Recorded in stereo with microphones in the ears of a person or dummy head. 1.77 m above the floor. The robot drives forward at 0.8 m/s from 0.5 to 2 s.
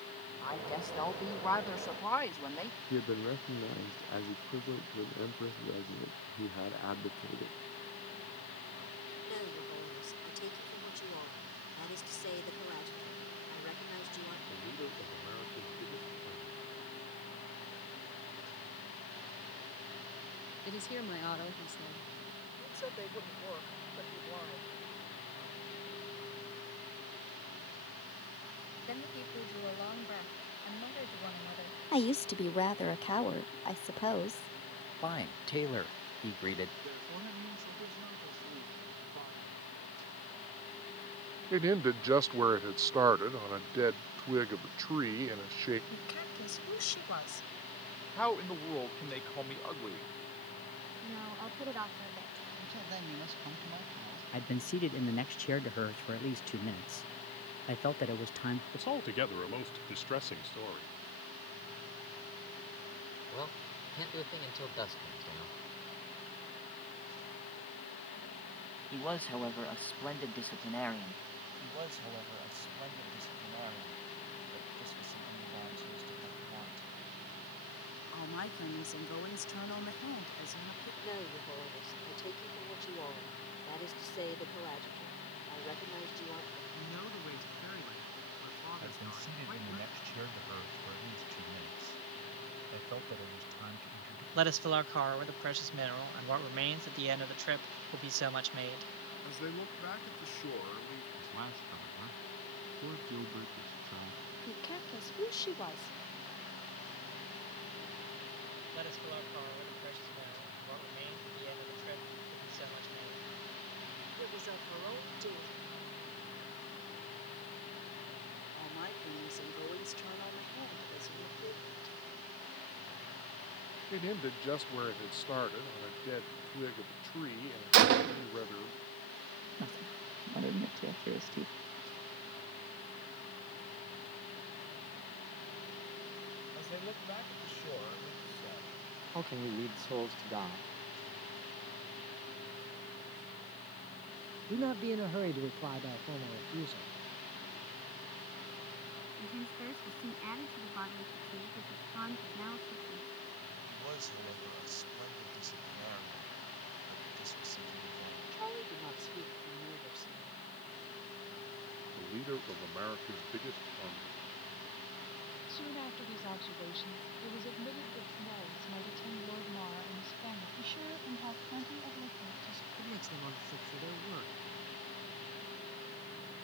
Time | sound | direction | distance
0.4 | a woman speaking | 20° left (ahead or behind) | ?
2.9 | a man speaking | 70° left (ahead or behind) | ?
9.2 | a woman speaking | 90° left | ?
14.5 | a man speaking | 55° left (ahead or behind) | ?
20.6 | a woman speaking | 40° left (ahead or behind) | ?
22.6 | a woman speaking | 10° left (ahead or behind) | ?
28.9 | a woman speaking | 55° left (ahead or behind) | ?
31.9 | a woman speaking | 30° left (ahead or behind) | ?
35.0 | a man speaking | 25° left (ahead or behind) | ?
36.8 | a man speaking | 80° right | ?
41.5 | a man speaking | 20° right (ahead or behind) | ?
45.9 | a woman speaking | 85° left | ?
48.1 | a man speaking | 5° left (ahead or behind) | ?
51.0 | a woman speaking | 20° right (ahead or behind) | ?
52.6 | a man speaking | 40° right (ahead or behind) | ?
54.3 | a man speaking | 40° left (ahead or behind) | ?
58.7 | a man speaking | 30° left (ahead or behind) | ?
63.3 | a man speaking | 20° left (ahead or behind) | ?
68.9 | a man speaking | 5° left (ahead or behind) | ?
71.6 | a man speaking | 30° right (ahead or behind) | ?
78.1 | a woman speaking | 75° left (ahead or behind) | ?
81.0 | a woman speaking | 25° left (ahead or behind) | ?
86.8 | a man speaking | 70° left (ahead or behind) | ?
88.8 | a man speaking | 60° right (ahead or behind) | ?
94.3 | a man speaking | 70° right (ahead or behind) | ?
99.2 | a man speaking | 60° left (ahead or behind) | ?
101.2 | a man speaking | 70° right (ahead or behind) | ?
104.5 | a woman speaking | 25° left (ahead or behind) | ?
108.7 | a man speaking | 55° right (ahead or behind) | ?
114.2 | a woman speaking | 70° right (ahead or behind) | ?
118.5 | a woman speaking | 55° left (ahead or behind) | ?
123.9 | a man speaking | 25° left (ahead or behind) | ?
127.7 | a gunshot | 55° right (ahead or behind) | ?
129.6 | a woman speaking | 45° right (ahead or behind) | ?
136.6 | a man speaking | 35° left (ahead or behind) | ?
139.1 | a man speaking | 20° right (ahead or behind) | ?
144.5 | a man speaking | 15° right (ahead or behind) | ?
149.2 | a woman speaking | 15° right (ahead or behind) | ?
153.7 | a man speaking | 85° right | ?
158.3 | a woman speaking | 5° right (ahead or behind) | ?
162.0 | a man speaking | 20° right (ahead or behind) | ?
165.5 | a woman speaking | 30° left (ahead or behind) | ?
170.6 | a woman speaking | 25° right (ahead or behind) | ?
172.8 | a man speaking | 55° right (ahead or behind) | ?